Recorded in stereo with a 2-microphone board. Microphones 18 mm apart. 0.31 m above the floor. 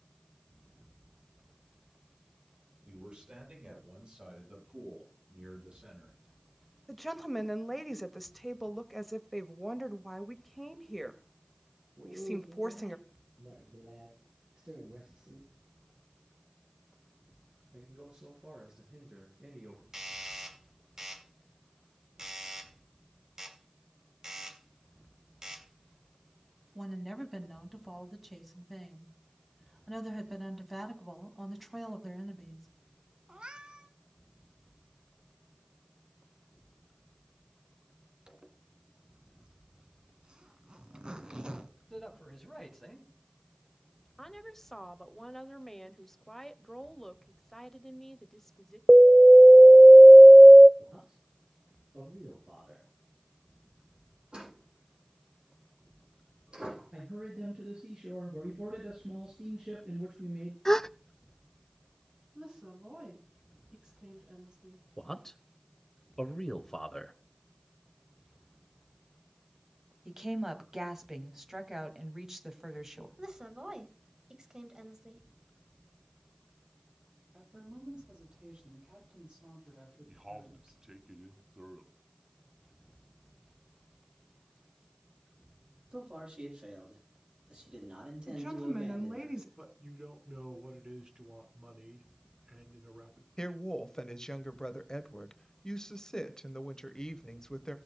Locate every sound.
2.9 s a man speaking: 75° right (ahead or behind), 7.5 m; by 6.1 s 65° right (ahead or behind), 11 m
6.9 s a woman speaking: centre (ahead or behind), 1.1 m
12.0 s a man speaking: 70° right (ahead or behind), 6 m
17.7 s a man speaking: 75° right (ahead or behind), 4 m
19.9 s a doorbell: 35° right (ahead or behind), 2.5 m
26.8 s a woman speaking: 5° right (ahead or behind), 3 m
33.3 s a cat meowing: 70° right (ahead or behind), 1.2 m
38.3 s a zipper: 60° right (ahead or behind), 1.3 m
41.9 s a man speaking: 10° right (ahead or behind), 2.5 m
44.2 s a woman speaking: 20° left (ahead or behind), 1.0 m
48.9 s an alarm: 25° right (ahead or behind), 0.6 m
50.8 s a man speaking: 60° right (ahead or behind), 7.5 m
54.3 s a door slam: 85° right, 8 m
56.9 s a man speaking: 60° right (ahead or behind), 6 m
60.6 s a gasp: 20° left (ahead or behind), 0.5 m
62.4 s a woman speaking: 70° right (ahead or behind), 4.5 m
65.0 s a man speaking: 20° left (ahead or behind), 1.2 m
70.0 s a woman speaking: 25° right (ahead or behind), 2 m
73.2 s a woman speaking: 40° right (ahead or behind), 1.7 m
77.3 s a woman speaking: 80° right, 7 m
80.1 s a man speaking: 35° right (ahead or behind), 1.7 m
85.9 s a man speaking: 80° right, 9.5 m
88.3 s a woman speaking: 45° right (ahead or behind), 3 m
89.6 s a man speaking: 55° right (ahead or behind), 3 m
93.4 s a woman speaking: 35° left (ahead or behind), 1.0 m